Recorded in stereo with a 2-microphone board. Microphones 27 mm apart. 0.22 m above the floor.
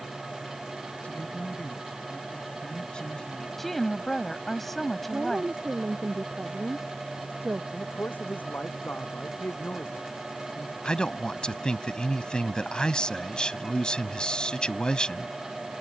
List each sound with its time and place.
1.0 s a man speaking: 45° left (ahead or behind); by 3.5 s 30° left (ahead or behind)
3.6 s a woman speaking: 5° left (ahead or behind)
5.1 s a woman speaking: 80° right
7.7 s a man speaking: 80° left
10.8 s a man speaking: 30° left (ahead or behind)